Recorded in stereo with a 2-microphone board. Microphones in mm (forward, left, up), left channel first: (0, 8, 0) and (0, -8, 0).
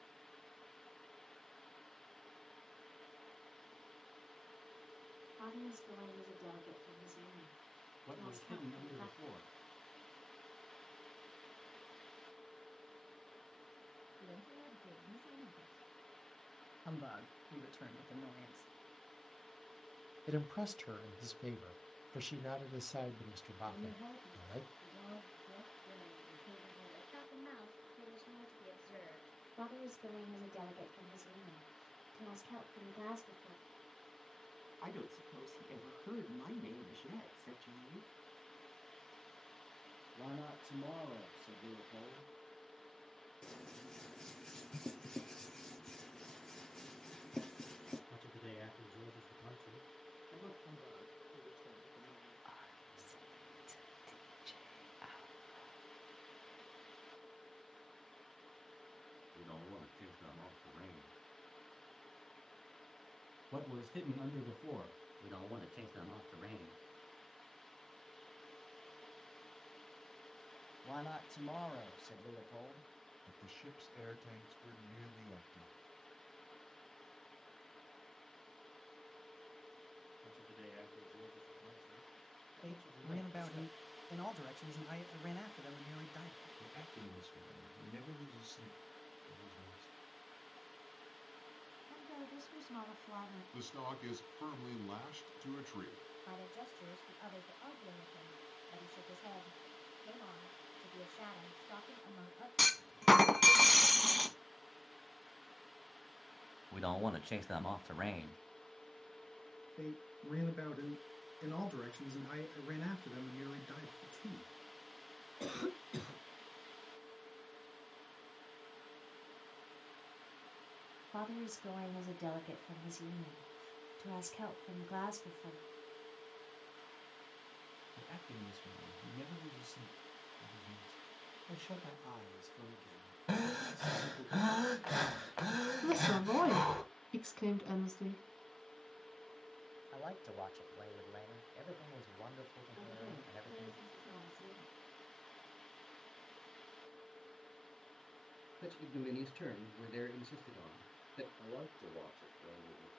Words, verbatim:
Bobby is going as a delegate for his union. What was hidden under the floor? Humbug, he returned with annoyance. It impressed her in his favor, for she nodded aside to Mister Buffett. Really? Bobby is going as a delegate from his union to ask help from the Glasgow Club. I don't suppose he ever heard my name as yet, said Johnny. Why not tomorrow, said Leopold. Much of the day after George's departure. I looked from the he returned with the money. I'm listening to D J Alpha. We don't want to kick them off the range. What was hidden under the floor? We don't want to chase them off the range. Why not tomorrow, said Leopold. But the ship's air tanks were nearly empty. Much of the day after George's departure. They ran about in, in all directions, and I, I ran after them and nearly died. He acted in this way. He never loses sleep. Always knows. And uh, this was not a flattering. The stalk is firmly lashed to a tree. By their gestures, the others were arguing with him, but he shook his head, came on to be a shadow stalking among others. We don't want to chase them off the range. They ran about in, in all directions, and I, I ran after them and nearly died of fatigue. Bobby is going as a delegate from his union to ask help from Glasgow folk. He acted in this way. He never loses sleep. Always knows. I shut my eyes for a game. Mister Boy! Exclaimed earnestly. I like to watch it play with Leonard. Everything is wonderful to her, and everything is... Such ignominious turns were there insisted on, that I like to watch it play with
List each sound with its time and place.
5.4 s a woman speaking: 60° right (ahead or behind), 3 m
8.1 s a man speaking: 40° left (ahead or behind), 1.5 m
14.2 s a woman speaking: 40° right (ahead or behind), 5.5 m
16.9 s a woman speaking: 20° left (ahead or behind), 1.1 m
20.3 s a man speaking: 10° right (ahead or behind), 1.0 m
23.7 s a woman speaking: 75° left (ahead or behind), 5.5 m
27.1 s a woman speaking: 55° left (ahead or behind), 5 m
29.6 s a woman speaking: 40° right (ahead or behind), 5 m
34.8 s a woman speaking: 15° left (ahead or behind), 2 m
40.1 s a man speaking: 70° right (ahead or behind), 5 m
43.4 s scissors: 50° left (ahead or behind), 1.8 m
48.1 s a man speaking: 45° left (ahead or behind), 2.5 m
50.6 s a woman speaking: 75° right (ahead or behind), 5.5 m
52.5 s whispering: 20° right (ahead or behind), 1.3 m
59.3 s a man speaking: 5° right (ahead or behind), 2 m
63.5 s a man speaking: 30° right (ahead or behind), 1.6 m
65.2 s a man speaking: 55° right (ahead or behind), 3 m
70.8 s a man speaking: 30° left (ahead or behind), 1.1 m
73.3 s a man speaking: 20° right (ahead or behind), 1.3 m
80.2 s a man speaking: 45° right (ahead or behind), 4 m
82.6 s a man speaking: 10° right (ahead or behind), 1.0 m
86.6 s a man speaking: 45° left (ahead or behind), 5 m
91.9 s a woman speaking: 30° right (ahead or behind), 1.5 m
93.5 s a man speaking: 35° right (ahead or behind), 1.6 m
96.3 s a woman speaking: 15° right (ahead or behind), 1.3 m
102.6 s a clunk: 25° left (ahead or behind), 0.6 m
106.7 s a man speaking: 10° right (ahead or behind), 1.1 m
109.8 s a man speaking: 70° left (ahead or behind), 2.5 m
115.4 s a cough: 50° right (ahead or behind), 2.5 m
121.1 s a woman speaking: 20° left (ahead or behind), 1.4 m
128.0 s a man speaking: 35° left (ahead or behind), 1.3 m
131.5 s a man speaking: 40° left (ahead or behind), 2.5 m
133.3 s breathing: 5° right (ahead or behind), 1.9 m
135.8 s a woman speaking: 40° left (ahead or behind), 2.0 m
139.9 s a man speaking: 30° left (ahead or behind), 1.3 m
142.7 s a woman speaking: 55° right (ahead or behind), 3.5 m
148.6 s a man speaking: 75° left (ahead or behind), 5.5 m
151.4 s a man speaking: 50° right (ahead or behind), 5 m